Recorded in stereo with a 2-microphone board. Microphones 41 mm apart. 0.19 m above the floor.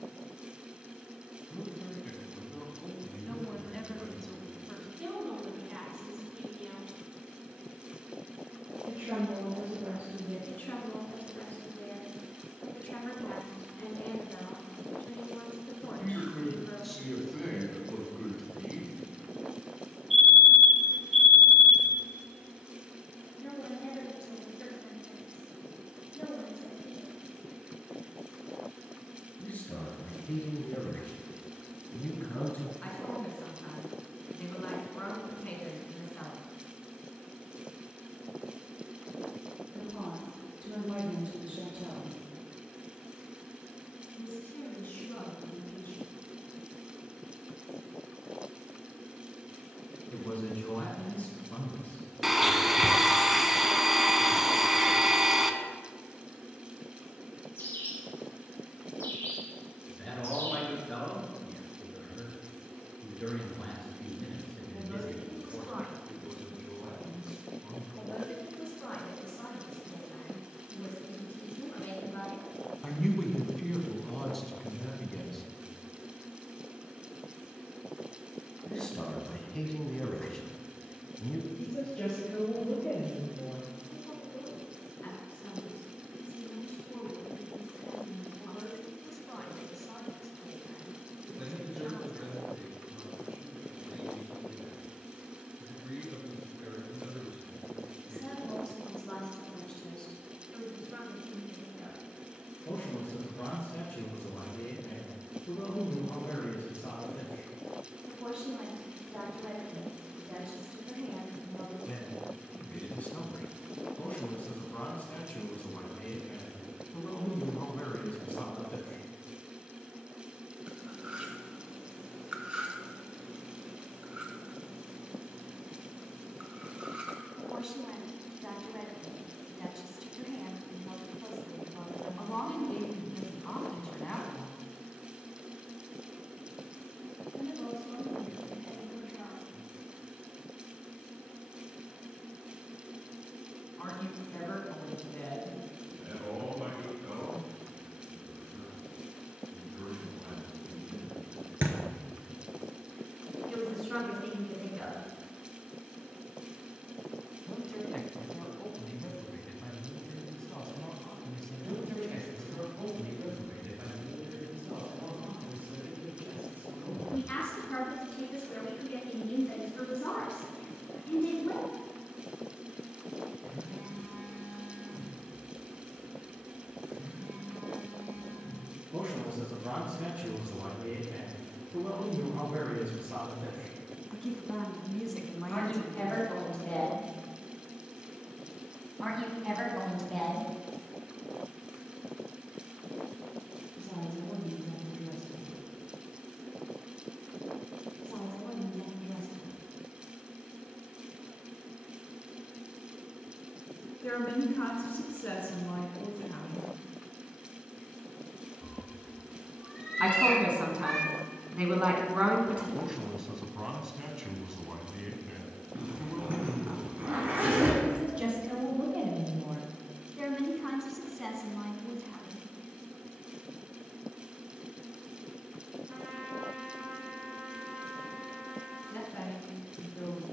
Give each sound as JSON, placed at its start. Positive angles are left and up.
{"t": 1.5, "sound": "a man speaking", "side_deg": 25, "distance_m": 1.4}
{"t": 3.2, "sound": "a woman speaking", "side_deg": 10, "distance_m": 1.0}
{"t": 5.0, "sound": "a woman speaking", "side_deg": -25, "distance_m": 2.5}
{"t": 8.8, "sound": "a woman speaking", "side_deg": -75, "distance_m": 3.5}
{"t": 10.5, "sound": "a woman speaking", "side_deg": 45, "distance_m": 1.9}
{"t": 15.8, "sound": "a man speaking", "side_deg": 0, "distance_m": 1.9}
{"t": 20.1, "sound": "a fire alarm", "side_deg": -10, "distance_m": 2.5}
{"t": 23.4, "sound": "a woman speaking", "side_deg": 35, "distance_m": 3.5}
{"t": 29.4, "sound": "a man speaking", "side_deg": 45, "distance_m": 2.0}
{"t": 32.8, "sound": "a woman speaking", "side_deg": 35, "distance_m": 2.5}
{"t": 39.7, "sound": "a woman speaking", "side_deg": -35, "distance_m": 4.0}
{"t": 44.2, "sound": "a woman speaking", "side_deg": 55, "distance_m": 3.5}
{"t": 50.1, "sound": "a man speaking", "side_deg": 45, "distance_m": 2.0}
{"t": 52.2, "sound": "a blender", "side_deg": -10, "distance_m": 0.5}
{"t": 57.5, "sound": "a bird", "side_deg": 70, "distance_m": 3.0}
{"t": 59.9, "sound": "a man speaking", "side_deg": 10, "distance_m": 3.0}
{"t": 64.7, "sound": "a man speaking", "side_deg": -30, "distance_m": 1.2}
{"t": 66.1, "sound": "a man speaking", "side_deg": -20, "distance_m": 3.5}
{"t": 68.0, "sound": "a man speaking", "side_deg": 25, "distance_m": 1.6}
{"t": 71.1, "sound": "a woman speaking", "side_deg": 50, "distance_m": 1.7}
{"t": 72.8, "sound": "a man speaking", "side_deg": 0, "distance_m": 1.2}
{"t": 78.7, "sound": "a man speaking", "side_deg": 15, "distance_m": 1.0}
{"t": 81.6, "sound": "a woman speaking", "side_deg": 25, "distance_m": 3.0}
{"t": 83.9, "sound": "a woman speaking", "side_deg": 60, "distance_m": 2.0}
{"t": 88.4, "sound": "a man speaking", "side_deg": 0, "distance_m": 1.4}
{"t": 91.4, "sound": "a man speaking", "side_deg": -50, "distance_m": 1.8}
{"t": 98.1, "sound": "a woman speaking", "side_deg": 20, "distance_m": 1.8}
{"t": 100.5, "sound": "a woman speaking", "side_deg": -45, "distance_m": 2.5}
{"t": 102.7, "sound": "a man speaking", "side_deg": 65, "distance_m": 3.0}
{"t": 108.1, "sound": "a woman speaking", "side_deg": -45, "distance_m": 3.5}
{"t": 111.9, "sound": "a man speaking", "side_deg": 40, "distance_m": 1.4}
{"t": 114.0, "sound": "a man speaking", "side_deg": 40, "distance_m": 1.6}
{"t": 120.7, "sound": "cutlery clinking", "side_deg": -30, "distance_m": 1.1}
{"t": 127.4, "sound": "a woman speaking", "side_deg": -15, "distance_m": 1.3}
{"t": 132.2, "sound": "a woman speaking", "side_deg": 25, "distance_m": 1.5}
{"t": 137.3, "sound": "a woman speaking", "side_deg": -10, "distance_m": 1.6}
{"t": 143.8, "sound": "a woman speaking", "side_deg": 45, "distance_m": 2.5}
{"t": 145.9, "sound": "a man speaking", "side_deg": -50, "distance_m": 2.0}
{"t": 151.6, "sound": "a thud", "side_deg": -50, "distance_m": 0.8}
{"t": 153.5, "sound": "a woman speaking", "side_deg": -10, "distance_m": 1.7}
{"t": 157.5, "sound": "a man speaking", "side_deg": 15, "distance_m": 1.2}
{"t": 161.6, "sound": "a man speaking", "side_deg": -55, "distance_m": 4.0}
{"t": 167.1, "sound": "a woman speaking", "side_deg": 45, "distance_m": 2.0}
{"t": 173.4, "sound": "a phone buzzing", "side_deg": -70, "distance_m": 4.0}
{"t": 178.9, "sound": "a man speaking", "side_deg": -40, "distance_m": 2.5}
{"t": 184.1, "sound": "a woman speaking", "side_deg": 5, "distance_m": 1.3}
{"t": 185.5, "sound": "a woman speaking", "side_deg": 30, "distance_m": 4.0}
{"t": 189.0, "sound": "a woman speaking", "side_deg": -5, "distance_m": 1.5}
{"t": 193.7, "sound": "a woman speaking", "side_deg": 25, "distance_m": 2.0}
{"t": 198.0, "sound": "a woman speaking", "side_deg": 35, "distance_m": 1.7}
{"t": 204.0, "sound": "a woman speaking", "side_deg": 50, "distance_m": 1.7}
{"t": 208.6, "sound": "a cat meowing", "side_deg": 0, "distance_m": 3.5}
{"t": 210.0, "sound": "a woman speaking", "side_deg": -35, "distance_m": 1.5}
{"t": 212.7, "sound": "a man speaking", "side_deg": -20, "distance_m": 1.0}
{"t": 215.8, "sound": "a zipper", "side_deg": -55, "distance_m": 3.5}
{"t": 217.8, "sound": "a woman speaking", "side_deg": -35, "distance_m": 1.7}
{"t": 220.2, "sound": "a woman speaking", "side_deg": 0, "distance_m": 1.3}
{"t": 225.9, "sound": "a trumpet", "side_deg": -55, "distance_m": 3.5}
{"t": 228.9, "sound": "a woman speaking", "side_deg": 55, "distance_m": 2.0}